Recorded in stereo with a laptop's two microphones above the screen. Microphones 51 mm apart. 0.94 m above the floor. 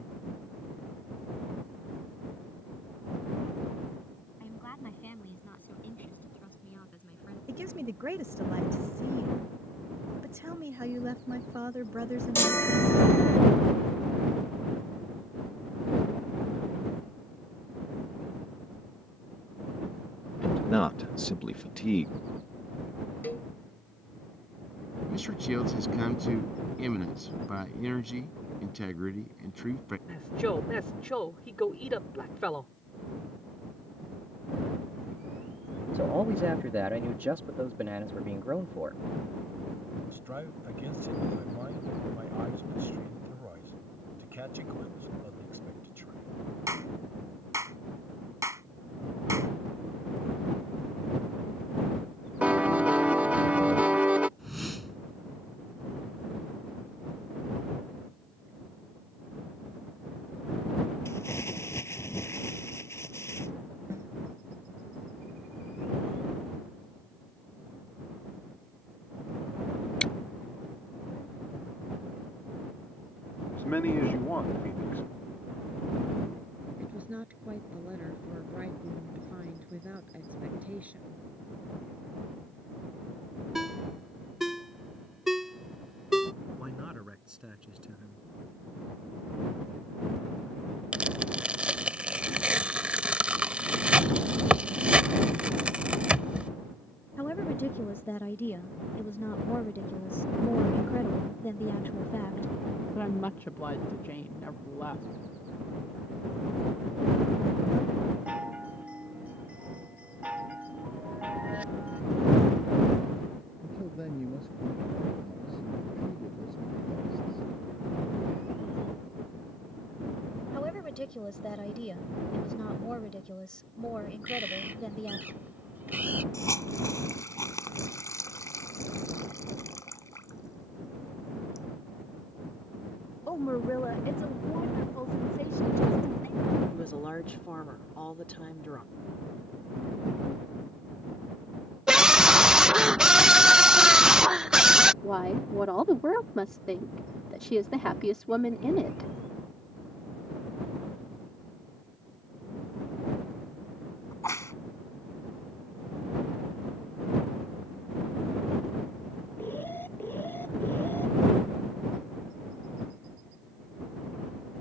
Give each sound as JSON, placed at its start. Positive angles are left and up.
{"t": 4.4, "sound": "a woman speaking", "side_deg": 40}
{"t": 7.5, "sound": "a woman speaking", "side_deg": -55}
{"t": 12.3, "sound": "a chime", "side_deg": 55}
{"t": 20.4, "sound": "a man speaking", "side_deg": 20}
{"t": 23.2, "sound": "a cowbell", "side_deg": 35}
{"t": 25.1, "sound": "a man speaking", "side_deg": -5}
{"t": 30.1, "sound": "a man speaking", "side_deg": 15}
{"t": 35.9, "sound": "a man speaking", "side_deg": -40}
{"t": 40.1, "sound": "a man speaking", "side_deg": -50}
{"t": 46.7, "sound": "a clap", "side_deg": -75}
{"t": 52.4, "sound": "a piano", "side_deg": -25}
{"t": 54.4, "sound": "a whoosh", "side_deg": 0}
{"t": 61.0, "sound": "crumpling", "side_deg": 65}
{"t": 63.9, "sound": "a snare drum", "side_deg": -65}
{"t": 70.0, "sound": "chewing", "side_deg": 15}
{"t": 73.5, "sound": "a man speaking", "side_deg": 45}
{"t": 76.8, "sound": "a woman speaking", "side_deg": -30}
{"t": 83.5, "sound": "a ringtone", "side_deg": -5}
{"t": 86.6, "sound": "a man speaking", "side_deg": -20}
{"t": 90.9, "sound": "tearing paper", "side_deg": -25}
{"t": 97.2, "sound": "a woman speaking", "side_deg": 45}
{"t": 103.0, "sound": "a woman speaking", "side_deg": 40}
{"t": 108.3, "sound": "a chime", "side_deg": -30}
{"t": 113.6, "sound": "a man speaking", "side_deg": 5}
{"t": 120.5, "sound": "a woman speaking", "side_deg": 20}
{"t": 124.3, "sound": "a bird", "side_deg": -40}
{"t": 126.3, "sound": "a hiss", "side_deg": 85}
{"t": 133.3, "sound": "a woman speaking", "side_deg": 60}
{"t": 136.7, "sound": "a woman speaking", "side_deg": 25}
{"t": 141.9, "sound": "a scream", "side_deg": -15}
{"t": 145.0, "sound": "a woman speaking", "side_deg": 10}
{"t": 154.1, "sound": "a crack", "side_deg": 70}
{"t": 159.4, "sound": "an alarm", "side_deg": 40}